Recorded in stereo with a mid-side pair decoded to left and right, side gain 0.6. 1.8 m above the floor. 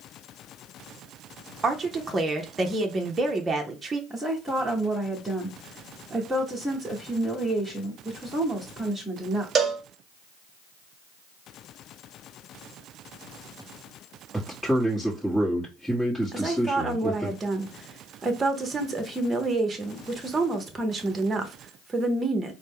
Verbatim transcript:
Archer declared that he had been very badly treated. As I thought on what I had done, I felt a sense of humiliation, which was almost punishment enough. At the turnings of the road, he made his As decision. As I thought on what I had done, I felt a sense of humiliation, which was almost punishment enough for the meanness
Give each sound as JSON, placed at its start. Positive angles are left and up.
{"t": 1.6, "sound": "a woman speaking", "azimuth_deg": -25, "distance_m": 0.9}
{"t": 4.1, "sound": "a woman speaking", "azimuth_deg": -10, "distance_m": 1.5}
{"t": 9.6, "sound": "a cowbell", "azimuth_deg": -30, "distance_m": 1.4}
{"t": 14.3, "sound": "a man speaking", "azimuth_deg": 5, "distance_m": 1.4}
{"t": 16.3, "sound": "a woman speaking", "azimuth_deg": -25, "distance_m": 1.1}